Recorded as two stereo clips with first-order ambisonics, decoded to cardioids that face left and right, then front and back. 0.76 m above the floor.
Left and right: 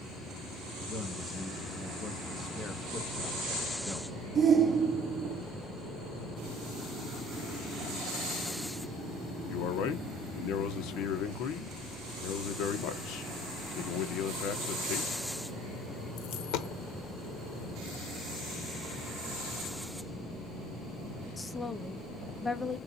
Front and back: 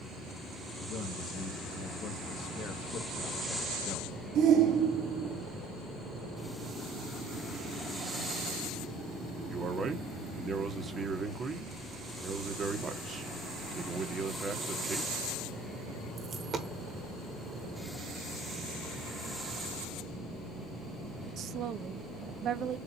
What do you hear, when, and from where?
0.8 s a man speaking: 30° left, 1.2 m
4.3 s a shout: 160° right, 1.3 m
9.5 s a man speaking: 115° left, 1.4 m
16.2 s a dropped coin: 115° left, 1.1 m
21.4 s a woman speaking: 165° left, 0.7 m